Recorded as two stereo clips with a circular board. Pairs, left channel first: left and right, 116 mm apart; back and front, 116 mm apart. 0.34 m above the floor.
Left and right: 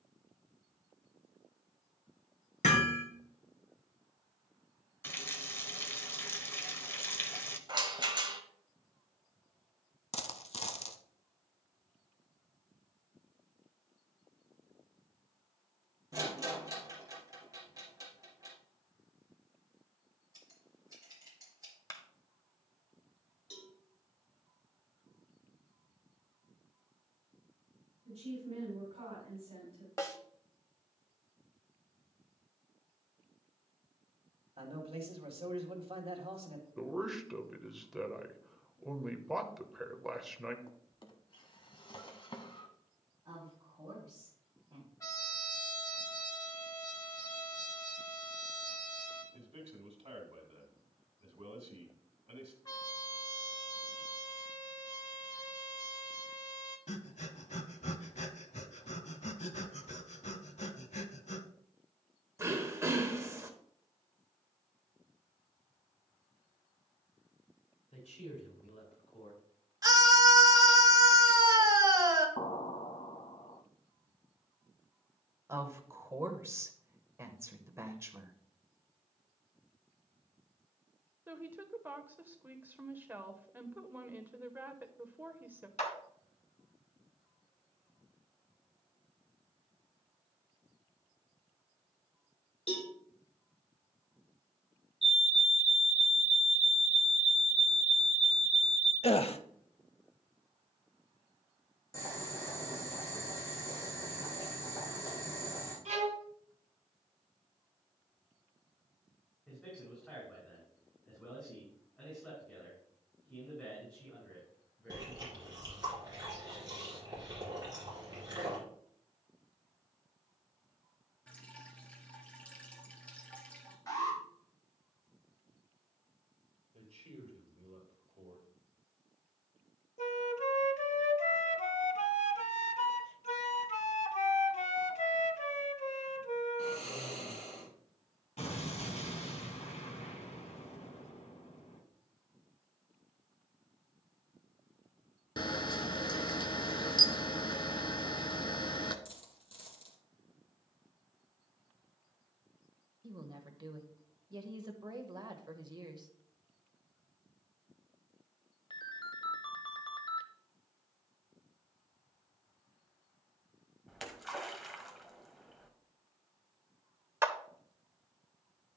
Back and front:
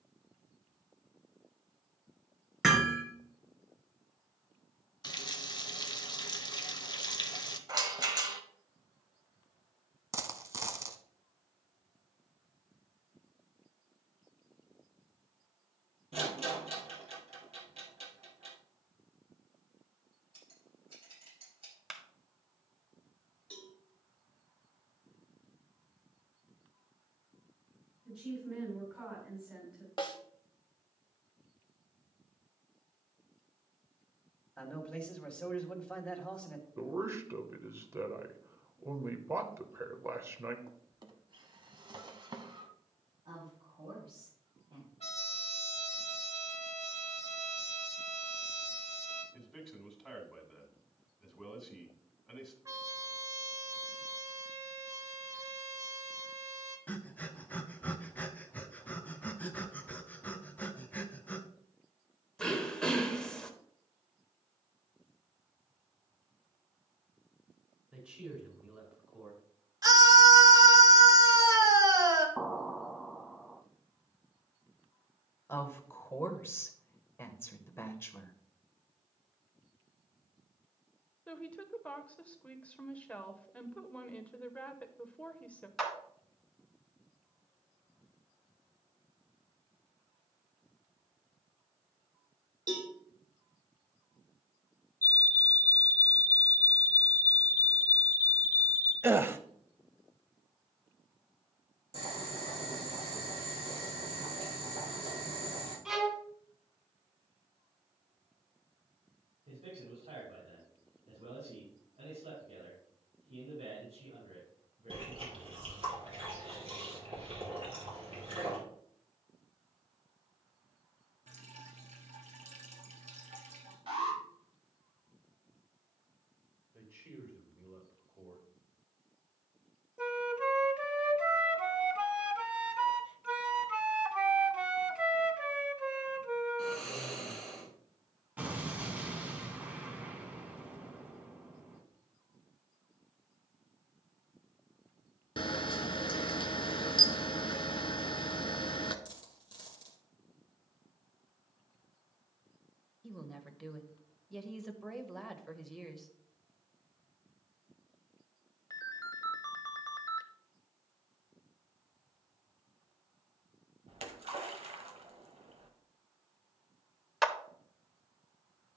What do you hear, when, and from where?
2.6 s hammering: 90° left, 3 m
5.0 s a running tap: 155° left, 0.7 m
7.7 s a rattle: 50° right, 1.0 m
10.1 s a dropped coin: 65° left, 0.7 m
16.1 s a rattle: 30° right, 2.5 m
20.3 s scissors: 30° right, 5 m
21.9 s a clap: 85° left, 1.1 m
23.5 s a cowbell: 105° left, 2 m
28.1 s a woman speaking: 80° right, 3 m
30.0 s a snare drum: 150° left, 0.9 m
34.6 s a man speaking: 100° right, 1.9 m
36.8 s a man speaking: 5° right, 0.9 m
40.7 s a drawer: 45° left, 1.0 m
43.2 s a woman speaking: 35° right, 4 m
45.0 s a trumpet: 155° left, 2.5 m
49.3 s a man speaking: 90° right, 2.5 m
52.6 s a trumpet: 50° left, 0.8 m
56.9 s breathing: 105° left, 0.7 m
62.4 s throat clearing: 110° right, 1.1 m
67.9 s a man speaking: 80° left, 4 m
69.8 s a scream: 45° right, 2.5 m
72.4 s an explosion: 90° left, 0.8 m
75.5 s a woman speaking: 130° right, 0.9 m
81.3 s a woman speaking: 125° right, 0.9 m
85.8 s a clap: 90° left, 2.5 m
92.7 s a cowbell: 55° left, 3.5 m
95.0 s a fire alarm: straight behind, 1.8 m
99.0 s a gasp: 70° left, 0.5 m
101.9 s boiling: 25° left, 4.5 m
105.8 s a violin: 85° right, 1.1 m
109.5 s a man speaking: 10° left, 4.5 m
114.9 s chewing: 35° right, 5 m
121.3 s dripping: 10° left, 1.4 m
123.9 s an alarm: 35° left, 4 m
126.7 s a man speaking: 65° right, 5 m
130.0 s a flute: 80° left, 0.6 m
136.6 s snoring: 95° left, 3 m
138.4 s an explosion: 75° left, 1.7 m
145.4 s a camera shutter: 140° left, 0.6 m
149.1 s a dropped coin: 130° left, 1.9 m
153.0 s a woman speaking: 95° right, 1.1 m
158.7 s a ringtone: 125° left, 0.6 m
163.9 s a splash: straight ahead, 1.2 m
167.2 s a clap: 95° right, 0.8 m